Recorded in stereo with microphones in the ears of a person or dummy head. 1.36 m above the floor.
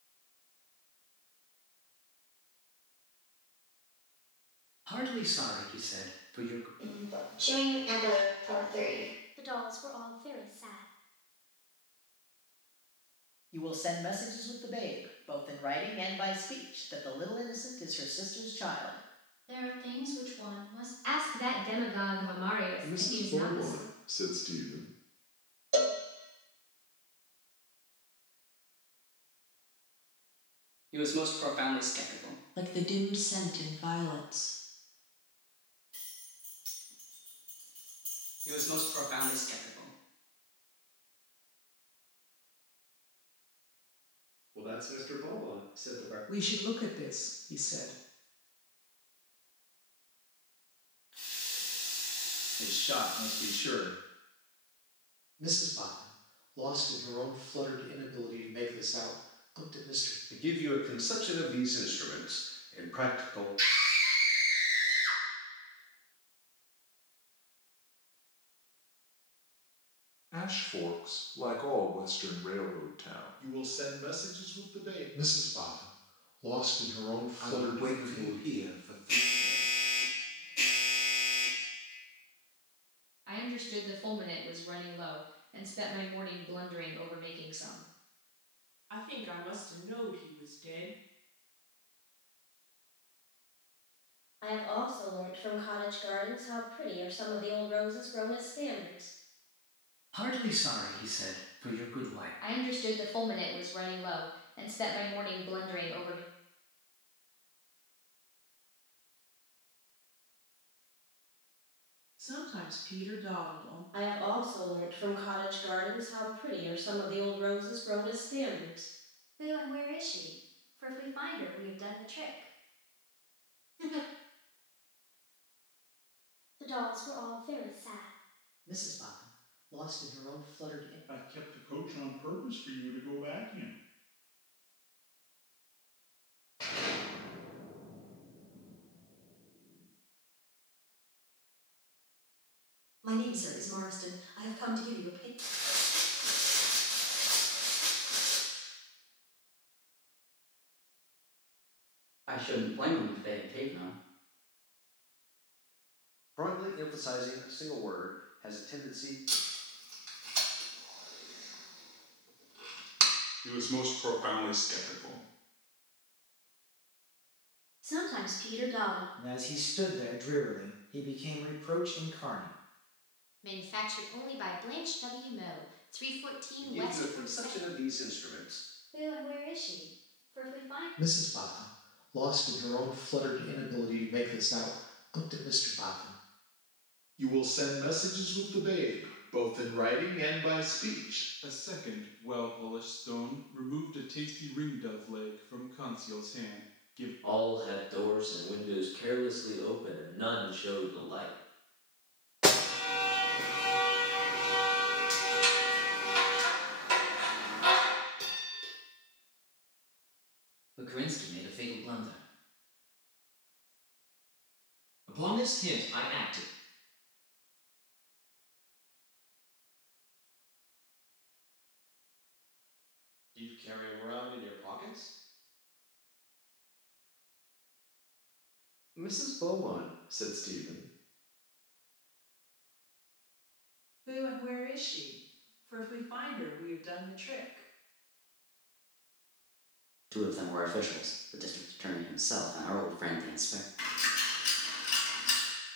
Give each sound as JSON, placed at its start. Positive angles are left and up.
{"t": 4.9, "sound": "a man speaking", "side_deg": -10, "distance_m": 1.2}
{"t": 6.8, "sound": "chewing", "side_deg": -30, "distance_m": 1.3}
{"t": 9.4, "sound": "a woman speaking", "side_deg": 0, "distance_m": 0.6}
{"t": 13.5, "sound": "a man speaking", "side_deg": 10, "distance_m": 0.7}
{"t": 19.5, "sound": "a woman speaking", "side_deg": -35, "distance_m": 1.8}
{"t": 21.0, "sound": "a woman speaking", "side_deg": -75, "distance_m": 1.6}
{"t": 22.8, "sound": "a man speaking", "side_deg": 30, "distance_m": 0.5}
{"t": 25.7, "sound": "a cowbell", "side_deg": -75, "distance_m": 1.6}
{"t": 30.9, "sound": "a man speaking", "side_deg": -45, "distance_m": 0.9}
{"t": 32.6, "sound": "a woman speaking", "side_deg": 40, "distance_m": 0.6}
{"t": 35.9, "sound": "keys jangling", "side_deg": -30, "distance_m": 1.0}
{"t": 38.5, "sound": "a man speaking", "side_deg": -65, "distance_m": 1.2}
{"t": 44.5, "sound": "a man speaking", "side_deg": -75, "distance_m": 1.3}
{"t": 46.3, "sound": "a woman speaking", "side_deg": 65, "distance_m": 0.7}
{"t": 51.1, "sound": "a running tap", "side_deg": 5, "distance_m": 0.7}
{"t": 52.6, "sound": "a man speaking", "side_deg": 70, "distance_m": 0.9}
{"t": 55.4, "sound": "a man speaking", "side_deg": -60, "distance_m": 1.2}
{"t": 60.3, "sound": "a man speaking", "side_deg": 0, "distance_m": 1.0}
{"t": 63.6, "sound": "a scream", "side_deg": -20, "distance_m": 1.1}
{"t": 70.3, "sound": "a man speaking", "side_deg": 15, "distance_m": 0.5}
{"t": 73.4, "sound": "a man speaking", "side_deg": -40, "distance_m": 0.8}
{"t": 75.1, "sound": "a man speaking", "side_deg": -20, "distance_m": 1.2}
{"t": 77.4, "sound": "a man speaking", "side_deg": -60, "distance_m": 0.9}
{"t": 79.1, "sound": "an alarm", "side_deg": 45, "distance_m": 0.7}
{"t": 83.3, "sound": "a woman speaking", "side_deg": -55, "distance_m": 0.9}
{"t": 88.9, "sound": "a woman speaking", "side_deg": -75, "distance_m": 1.3}
{"t": 94.4, "sound": "a woman speaking", "side_deg": 35, "distance_m": 1.1}
{"t": 100.1, "sound": "a man speaking", "side_deg": -65, "distance_m": 1.0}
{"t": 102.4, "sound": "a woman speaking", "side_deg": 20, "distance_m": 0.5}
{"t": 112.2, "sound": "a woman speaking", "side_deg": -65, "distance_m": 1.6}
{"t": 113.9, "sound": "a woman speaking", "side_deg": -75, "distance_m": 0.8}
{"t": 119.4, "sound": "a woman speaking", "side_deg": -65, "distance_m": 0.8}
{"t": 123.8, "sound": "a giggle", "side_deg": -65, "distance_m": 1.3}
{"t": 126.6, "sound": "a woman speaking", "side_deg": 25, "distance_m": 0.8}
{"t": 128.7, "sound": "a man speaking", "side_deg": -30, "distance_m": 0.8}
{"t": 131.1, "sound": "a man speaking", "side_deg": -55, "distance_m": 1.0}
{"t": 136.6, "sound": "an explosion", "side_deg": 15, "distance_m": 0.9}
{"t": 143.0, "sound": "a woman speaking", "side_deg": -85, "distance_m": 1.3}
{"t": 145.4, "sound": "tearing paper", "side_deg": -75, "distance_m": 1.8}
{"t": 152.3, "sound": "a man speaking", "side_deg": -40, "distance_m": 1.7}
{"t": 156.4, "sound": "a man speaking", "side_deg": 20, "distance_m": 0.5}
{"t": 159.3, "sound": "tape being pulled", "side_deg": -85, "distance_m": 1.6}
{"t": 163.4, "sound": "a man speaking", "side_deg": -10, "distance_m": 0.9}
{"t": 167.8, "sound": "a woman speaking", "side_deg": -55, "distance_m": 1.3}
{"t": 169.2, "sound": "a man speaking", "side_deg": -5, "distance_m": 1.2}
{"t": 173.4, "sound": "a woman speaking", "side_deg": 50, "distance_m": 0.6}
{"t": 176.6, "sound": "a man speaking", "side_deg": 55, "distance_m": 1.2}
{"t": 178.9, "sound": "a woman speaking", "side_deg": -15, "distance_m": 0.6}
{"t": 181.0, "sound": "a man speaking", "side_deg": 60, "distance_m": 0.7}
{"t": 187.2, "sound": "a man speaking", "side_deg": -65, "distance_m": 1.5}
{"t": 191.4, "sound": "a man speaking", "side_deg": 70, "distance_m": 0.5}
{"t": 197.2, "sound": "a man speaking", "side_deg": -80, "distance_m": 1.3}
{"t": 202.4, "sound": "an alarm", "side_deg": -5, "distance_m": 0.6}
{"t": 205.4, "sound": "scissors", "side_deg": -85, "distance_m": 1.2}
{"t": 208.2, "sound": "a bell", "side_deg": -50, "distance_m": 0.7}
{"t": 210.8, "sound": "a man speaking", "side_deg": -10, "distance_m": 1.1}
{"t": 215.1, "sound": "a man speaking", "side_deg": -60, "distance_m": 1.7}
{"t": 223.3, "sound": "a man speaking", "side_deg": -25, "distance_m": 1.3}
{"t": 229.0, "sound": "a man speaking", "side_deg": -5, "distance_m": 0.6}
{"t": 234.1, "sound": "a woman speaking", "side_deg": -85, "distance_m": 1.7}
{"t": 240.1, "sound": "a man speaking", "side_deg": -20, "distance_m": 0.6}
{"t": 243.8, "sound": "a dropped coin", "side_deg": 60, "distance_m": 1.3}